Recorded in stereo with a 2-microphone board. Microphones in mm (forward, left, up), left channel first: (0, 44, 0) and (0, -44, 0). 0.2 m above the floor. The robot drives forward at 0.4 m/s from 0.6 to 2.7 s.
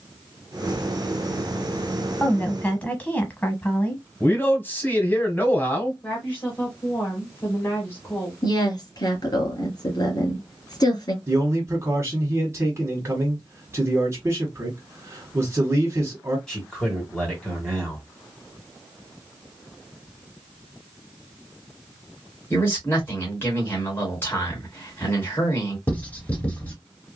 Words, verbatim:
Oh, no, Pet, I can't, cried Polly. We don't see it here nohow. Wrap yourself up warm, for the night is cold. Yes, capital, answered Levin, still thinking. The only precaution he had taken in coming to the archbishopric was to leave his arch... She couldn't let it go now. You risk nothing in giving him a little time, and in hurrying...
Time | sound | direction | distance
2.2 | a woman speaking | 15° left (ahead or behind) | 1.1 m
4.2 | a man speaking | 20° left (ahead or behind) | 1.1 m
6.0 | a woman speaking | 20° left (ahead or behind) | 1.5 m
8.4 | a woman speaking | 45° left (ahead or behind) | 2.5 m
11.3 | a man speaking | 30° right (ahead or behind) | 1.3 m
16.5 | a man speaking | 5° left (ahead or behind) | 1.7 m
22.5 | a man speaking | 25° left (ahead or behind) | 2.5 m
25.9 | writing | 20° left (ahead or behind) | 3 m